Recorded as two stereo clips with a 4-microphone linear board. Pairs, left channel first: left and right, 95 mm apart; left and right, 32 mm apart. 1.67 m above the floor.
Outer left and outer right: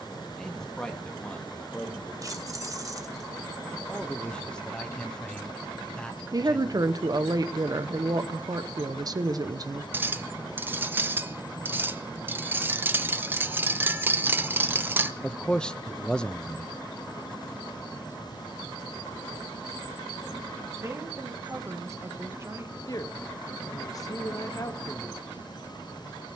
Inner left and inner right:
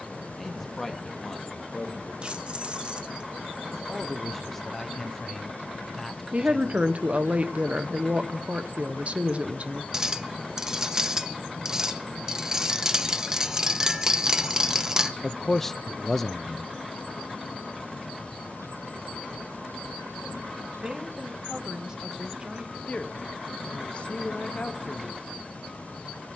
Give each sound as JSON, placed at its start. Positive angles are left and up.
{"t": 0.4, "sound": "a man speaking", "side_deg": 5, "distance_m": 2.5}
{"t": 2.2, "sound": "keys jangling", "side_deg": -40, "distance_m": 1.0}
{"t": 3.7, "sound": "a man speaking", "side_deg": 10, "distance_m": 1.1}
{"t": 6.3, "sound": "a woman speaking", "side_deg": -45, "distance_m": 1.0}
{"t": 9.9, "sound": "a clink", "side_deg": -20, "distance_m": 0.7}
{"t": 15.2, "sound": "a man speaking", "side_deg": 10, "distance_m": 0.6}
{"t": 20.8, "sound": "a woman speaking", "side_deg": -30, "distance_m": 1.8}
{"t": 22.9, "sound": "a woman speaking", "side_deg": 40, "distance_m": 1.1}